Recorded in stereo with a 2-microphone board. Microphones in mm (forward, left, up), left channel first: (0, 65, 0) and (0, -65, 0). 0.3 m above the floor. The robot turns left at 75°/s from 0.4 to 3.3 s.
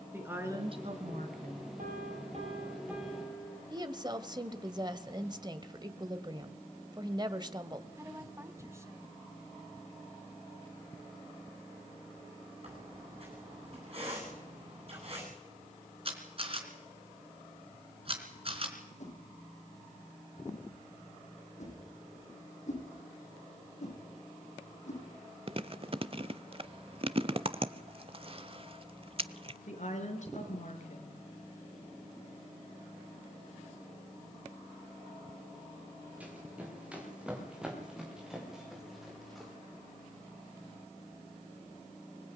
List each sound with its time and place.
0.1 s a woman speaking: 15° right, 3.5 m; by 1.7 s 115° right, 3.5 m
1.8 s a piano: 85° right, 4.5 m; by 3.6 s 160° left, 4.5 m
3.7 s a woman speaking: 30° right (ahead or behind), 1.6 m
8.0 s a woman speaking: 20° right (ahead or behind), 2 m
12.6 s a squeak: 45° right (ahead or behind), 9.5 m
16.1 s a camera shutter: 45° right (ahead or behind), 3.5 m
19.0 s a whoosh: 60° left (ahead or behind), 9.5 m
25.5 s chewing: 40° right (ahead or behind), 0.8 m
29.7 s a woman speaking: 65° left (ahead or behind), 5 m
36.2 s running footsteps: 10° right (ahead or behind), 8.5 m; by 39.5 s centre (ahead or behind), 7.5 m